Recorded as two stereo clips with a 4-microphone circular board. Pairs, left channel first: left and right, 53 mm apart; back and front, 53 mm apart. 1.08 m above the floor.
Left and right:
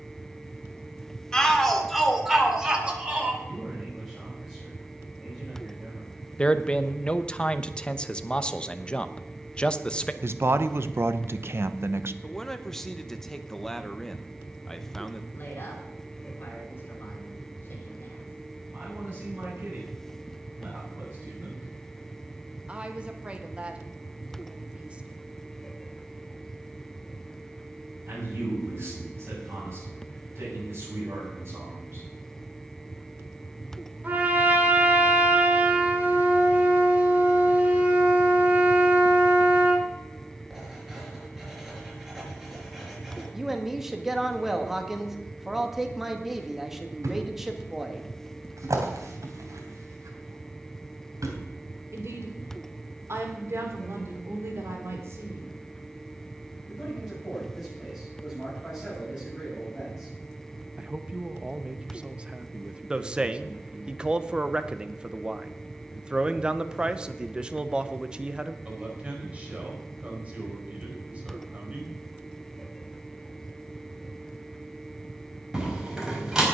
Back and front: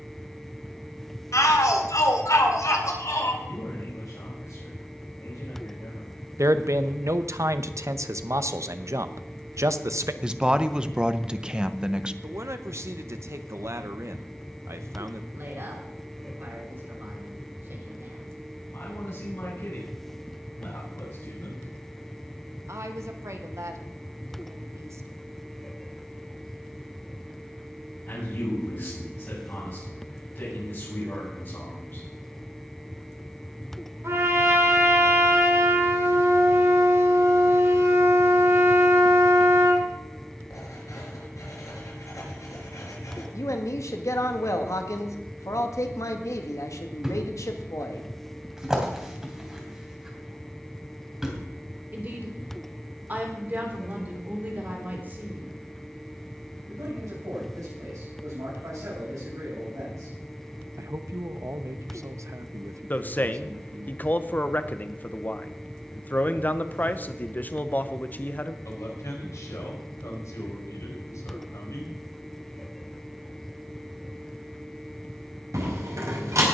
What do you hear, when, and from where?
1.3 s a shout: 170° left, 2.5 m; by 3.3 s 155° right, 4 m
3.4 s a man speaking: 170° right, 5 m
6.4 s a man speaking: 20° left, 0.8 m
10.2 s a man speaking: 70° right, 0.8 m
12.2 s a man speaking: 10° left, 1.0 m
15.3 s a woman speaking: 40° left, 5.5 m
18.7 s a man speaking: 145° right, 8 m
22.7 s a woman speaking: 25° right, 1.4 m
28.1 s a man speaking: 135° right, 7 m
34.0 s a trumpet: 30° right, 2.5 m
40.5 s writing: 170° right, 5 m
43.3 s a man speaking: 175° right, 1.7 m
47.0 s a thud: 80° right, 3 m
51.9 s a woman speaking: 55° right, 3.5 m
56.7 s a man speaking: straight ahead, 7.5 m
60.8 s a man speaking: 20° right, 0.8 m
62.9 s a man speaking: 150° right, 0.9 m
68.7 s a man speaking: 155° right, 4.5 m
75.5 s a door slam: 10° right, 4.5 m